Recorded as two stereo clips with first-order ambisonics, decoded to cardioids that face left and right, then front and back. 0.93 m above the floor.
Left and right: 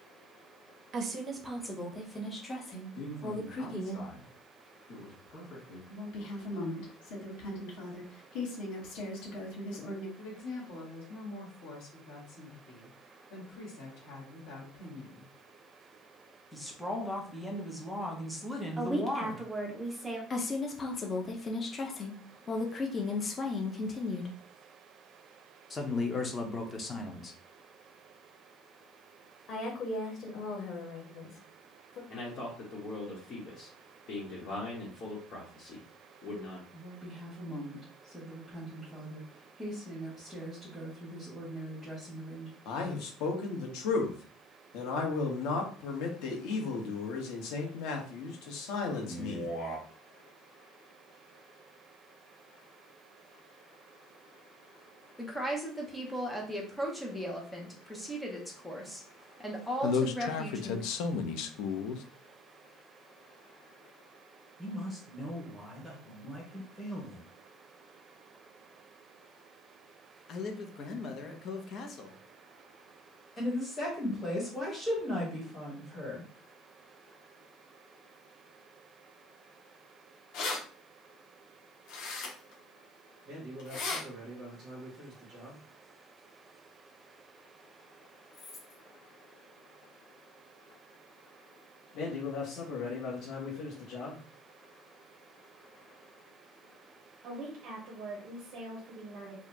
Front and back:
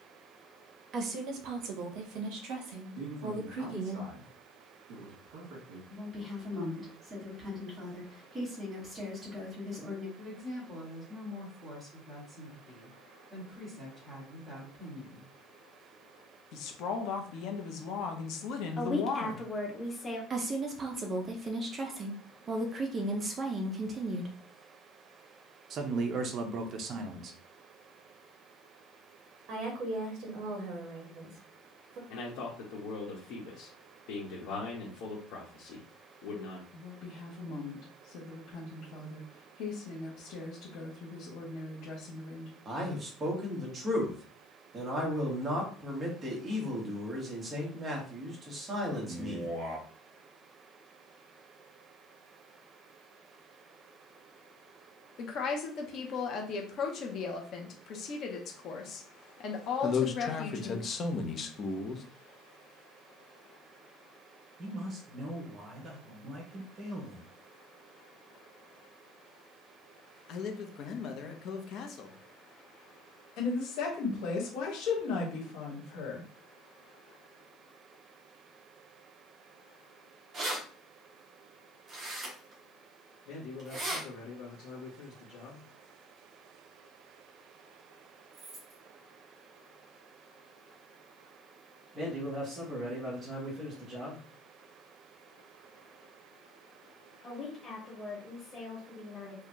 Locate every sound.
0.9 s a woman speaking: 135° right, 0.5 m; by 4.0 s 155° left, 1.7 m
3.0 s a man speaking: 145° left, 2.5 m
5.9 s a woman speaking: 105° left, 2.5 m
10.2 s a woman speaking: 110° left, 2 m
16.5 s a woman speaking: straight ahead, 0.8 m
18.8 s a woman speaking: 40° right, 0.7 m
20.3 s a woman speaking: 140° left, 0.5 m
25.7 s a man speaking: 150° left, 0.6 m
29.5 s a woman speaking: 140° left, 1.3 m
32.1 s a man speaking: 35° left, 1.1 m
36.7 s a woman speaking: straight ahead, 1.0 m
42.6 s a man speaking: 110° left, 1.2 m
49.0 s a man speaking: 145° left, 2 m
55.2 s a woman speaking: 10° left, 0.8 m
59.8 s a man speaking: 65° left, 0.6 m
64.6 s a man speaking: straight behind, 0.9 m
70.3 s a man speaking: 40° left, 0.7 m
73.4 s a woman speaking: 20° left, 1.4 m
80.3 s keys jangling: 120° left, 1.4 m
83.2 s a man speaking: 40° right, 1.5 m
88.3 s keys jangling: 145° left, 1.8 m
91.9 s a man speaking: 120° left, 1.5 m
97.2 s a woman speaking: 70° right, 0.9 m